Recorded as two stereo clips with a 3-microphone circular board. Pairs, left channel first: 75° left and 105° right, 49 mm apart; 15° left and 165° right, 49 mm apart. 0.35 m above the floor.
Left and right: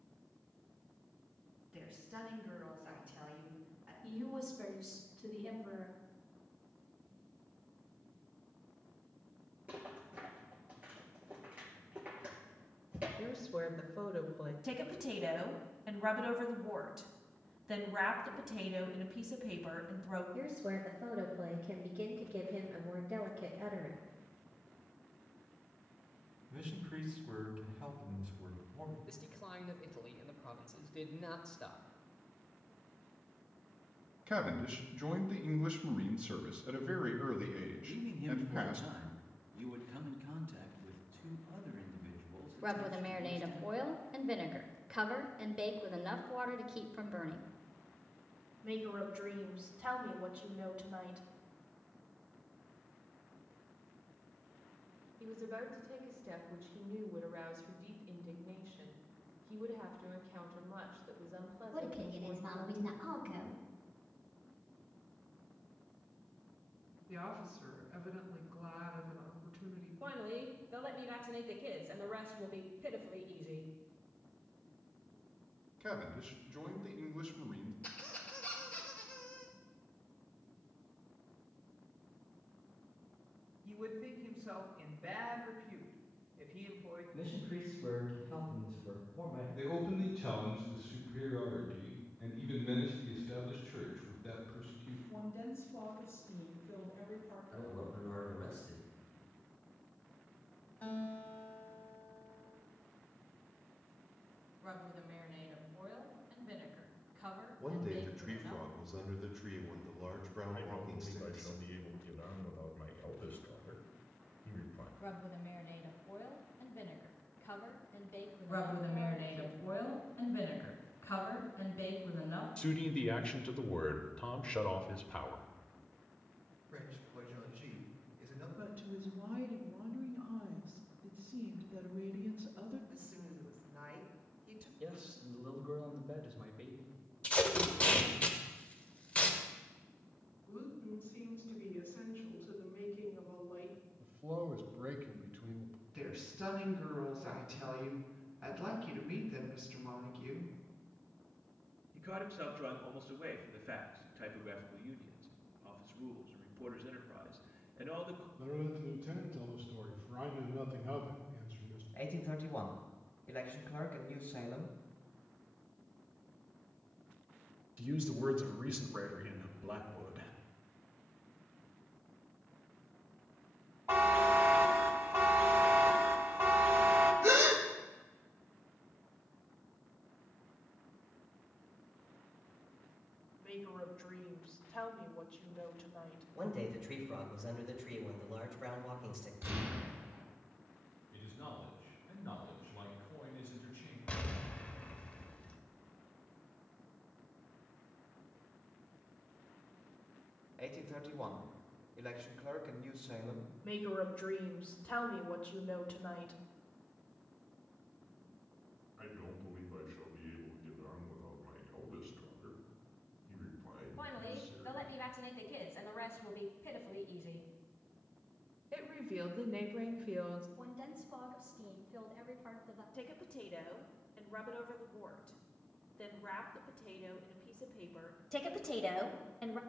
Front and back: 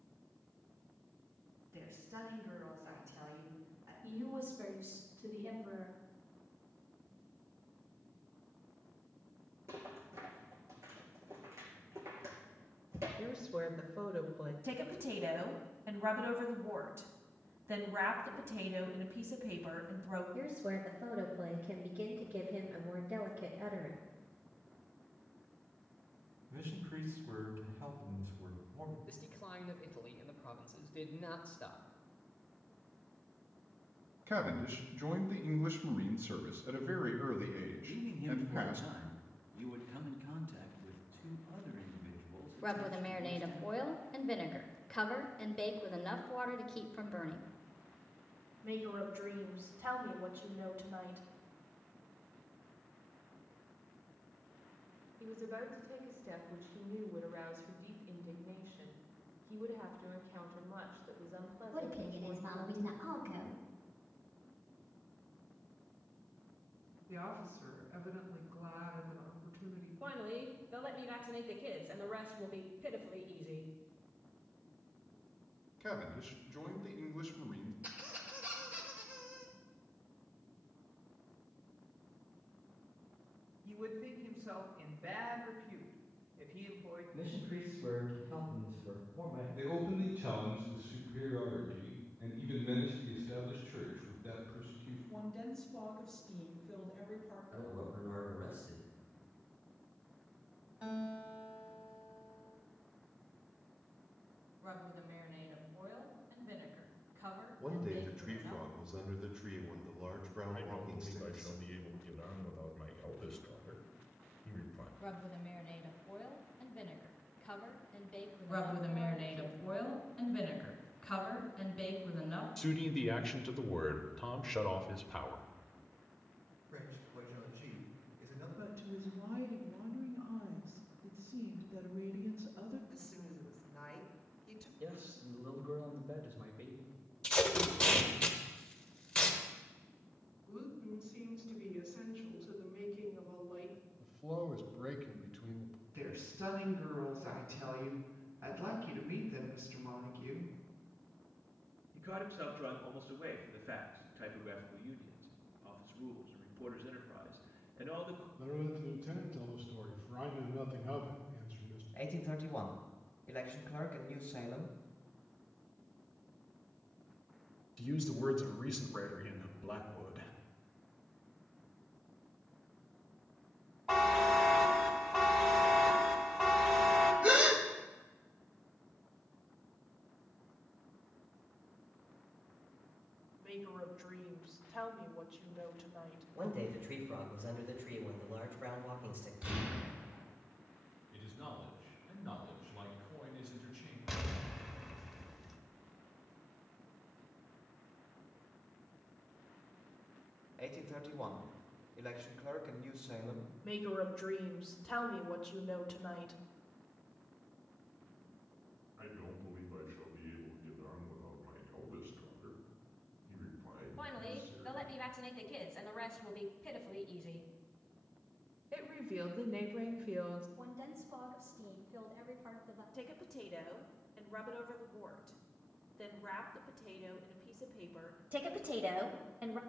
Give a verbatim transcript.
They're stunning girls, I tell you. Uh, You whispers to the emperor. Here's where the photo put. Take a potato and rub it over the wart. Then wrap the potato in a piece of paper and throw. Here's where the photoplay can begin to give him a more delicate utterance. Mission priest's word can help in this work of war. This decline of Italy and the provinces did not stop. Cavendish joined the English Marine Service at a very early age. Leaving him and for passed. a time, you would come in contact with two other individuals. Rub with a marinade of oil and vinegar. Cover and bake with enough water to keep from burning. Maker of dreams, tell me what you know tonight. He was about to take a step which he knew would arouse her deep indignation. He would have to encounter much that was unpleasant. What opinion is Ballerina Alco? The officer, evidently glad of an opportunity. Finally, they'll let me vaccinate the kids, and the rest will be pitifully easy. Cavendish joined the English Marine. He would think himself in bad repute if he employed. Mission priest's word can help in this work more way. They openly challenged the superiority and even menaced the established church with that persecution. One dense fog of steam filled every part. I don't know what Bernard arrested. Rub with a marinade of oil and vinegar. Cover. One day the tree frog was under the tree when the large brown walking sticks. I don't believe I shall be able to get on without my eldest daughter. He replied. Rub with a marinade of oil and vinegar. Cover and bake with. Rub with a marinade of oil and vinegar. Cover and bake with enough. Suiting the action to the word, Tom shut off his power. French Poignard-G is enough. But to his wide, wandering eyes, it seemed that a radiance other. As soon as it was night, he took. Yes, and the little girl on the bed is my baby. Gluten seems to be essential to the making of a light. The flow is breaking between. They're stunning girls, I tell you. I'd like you to meet them, Mister Montague. He caught himself drawing almost away from the facts, typographical unions, office rules, and reporter's enterprise, and all the. Better let the lieutenant tell the story, for I know nothing of it, answered Mister eighteen thirty-one. Election clerk in New Salem. To use the words of a recent writer in Blackwood. Maker of dreams, tell me what you know tonight. One day the tree frog was under the tree when the large brown walking stick. It is knowledge, and knowledge, like coin, is interchangeable. eighteen thirty-one. Election clerk in New Salem. Maker of dreams, tell me what you know tonight. I don't believe I shall be able to get on without my eldest daughter. He replied. Finally, they'll let me vaccinate the kids, and the rest will be pitifully easy. It revealed the neighboring fields. One dense fog of steam filled every part of the. Take a potato and rub it over the wart. Then wrap the potato in a piece of paper. Take a potato and rub.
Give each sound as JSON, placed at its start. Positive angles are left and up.
{"t": 1.7, "sound": "a woman speaking", "azimuth_deg": -175, "distance_m": 5.0}
{"t": 4.0, "sound": "a woman speaking", "azimuth_deg": 165, "distance_m": 4.5}
{"t": 9.7, "sound": "a rattle", "azimuth_deg": -165, "distance_m": 3.5}
{"t": 13.2, "sound": "a woman speaking", "azimuth_deg": 160, "distance_m": 1.0}
{"t": 14.6, "sound": "a woman speaking", "azimuth_deg": 175, "distance_m": 1.9}
{"t": 20.3, "sound": "a woman speaking", "azimuth_deg": -145, "distance_m": 1.5}
{"t": 26.5, "sound": "a man speaking", "azimuth_deg": -170, "distance_m": 2.5}
{"t": 29.1, "sound": "a man speaking", "azimuth_deg": 15, "distance_m": 0.9}
{"t": 34.3, "sound": "a man speaking", "azimuth_deg": -170, "distance_m": 1.4}
{"t": 37.9, "sound": "a man speaking", "azimuth_deg": -130, "distance_m": 1.9}
{"t": 42.6, "sound": "a woman speaking", "azimuth_deg": -50, "distance_m": 0.9}
{"t": 48.6, "sound": "a woman speaking", "azimuth_deg": -165, "distance_m": 2.0}
{"t": 55.2, "sound": "a woman speaking", "azimuth_deg": -140, "distance_m": 3.0}
{"t": 61.7, "sound": "a woman speaking", "azimuth_deg": -165, "distance_m": 3.5}
{"t": 67.1, "sound": "a woman speaking", "azimuth_deg": 180, "distance_m": 4.5}
{"t": 70.0, "sound": "a woman speaking", "azimuth_deg": -125, "distance_m": 1.4}
{"t": 75.8, "sound": "a man speaking", "azimuth_deg": -90, "distance_m": 1.4}
{"t": 77.8, "sound": "a squeak", "azimuth_deg": 140, "distance_m": 2.0}
{"t": 83.7, "sound": "a man speaking", "azimuth_deg": -170, "distance_m": 1.7}
{"t": 87.1, "sound": "a man speaking", "azimuth_deg": 150, "distance_m": 3.5}
{"t": 89.5, "sound": "a man speaking", "azimuth_deg": 155, "distance_m": 2.5}
{"t": 95.1, "sound": "a woman speaking", "azimuth_deg": 100, "distance_m": 5.5}
{"t": 97.5, "sound": "a man speaking", "azimuth_deg": 145, "distance_m": 3.5}
{"t": 100.8, "sound": "a guitar", "azimuth_deg": 130, "distance_m": 2.5}
{"t": 104.6, "sound": "a woman speaking", "azimuth_deg": -170, "distance_m": 3.0}
{"t": 107.6, "sound": "a man speaking", "azimuth_deg": -175, "distance_m": 1.0}
{"t": 110.5, "sound": "a man speaking", "azimuth_deg": 95, "distance_m": 1.5}
{"t": 115.0, "sound": "a woman speaking", "azimuth_deg": 80, "distance_m": 1.7}
{"t": 118.5, "sound": "a woman speaking", "azimuth_deg": 100, "distance_m": 4.0}
{"t": 122.6, "sound": "a man speaking", "azimuth_deg": 85, "distance_m": 0.8}
{"t": 126.7, "sound": "a man speaking", "azimuth_deg": -165, "distance_m": 4.0}
{"t": 128.6, "sound": "a woman speaking", "azimuth_deg": -155, "distance_m": 3.0}
{"t": 132.9, "sound": "a woman speaking", "azimuth_deg": -70, "distance_m": 1.9}
{"t": 134.8, "sound": "a man speaking", "azimuth_deg": -165, "distance_m": 1.5}
{"t": 137.2, "sound": "tape being pulled", "azimuth_deg": 65, "distance_m": 1.1}
{"t": 140.5, "sound": "a woman speaking", "azimuth_deg": 120, "distance_m": 3.5}
{"t": 144.0, "sound": "a man speaking", "azimuth_deg": -85, "distance_m": 1.2}
{"t": 145.9, "sound": "a woman speaking", "azimuth_deg": 175, "distance_m": 4.0}
{"t": 151.9, "sound": "a man speaking", "azimuth_deg": -135, "distance_m": 3.5}
{"t": 158.4, "sound": "a man speaking", "azimuth_deg": -140, "distance_m": 1.5}
{"t": 161.9, "sound": "a man speaking", "azimuth_deg": 60, "distance_m": 1.2}
{"t": 167.8, "sound": "a man speaking", "azimuth_deg": -70, "distance_m": 1.3}
{"t": 173.9, "sound": "a buzzer", "azimuth_deg": -80, "distance_m": 1.8}
{"t": 177.2, "sound": "a gasp", "azimuth_deg": -110, "distance_m": 1.0}
{"t": 183.4, "sound": "a woman speaking", "azimuth_deg": 130, "distance_m": 1.3}
{"t": 186.3, "sound": "a man speaking", "azimuth_deg": 180, "distance_m": 2.0}
{"t": 189.4, "sound": "an explosion", "azimuth_deg": -110, "distance_m": 2.0}
{"t": 191.1, "sound": "a man speaking", "azimuth_deg": 115, "distance_m": 4.0}
{"t": 194.1, "sound": "an explosion", "azimuth_deg": 115, "distance_m": 0.7}
{"t": 200.6, "sound": "a man speaking", "azimuth_deg": -125, "distance_m": 1.3}
{"t": 203.6, "sound": "a woman speaking", "azimuth_deg": 90, "distance_m": 1.5}
{"t": 209.0, "sound": "a man speaking", "azimuth_deg": 170, "distance_m": 3.5}
{"t": 214.0, "sound": "a woman speaking", "azimuth_deg": 90, "distance_m": 2.0}
{"t": 218.7, "sound": "a woman speaking", "azimuth_deg": -140, "distance_m": 1.1}
{"t": 220.6, "sound": "a woman speaking", "azimuth_deg": -170, "distance_m": 2.5}
{"t": 222.9, "sound": "a woman speaking", "azimuth_deg": 85, "distance_m": 0.9}
{"t": 228.3, "sound": "a woman speaking", "azimuth_deg": 155, "distance_m": 1.5}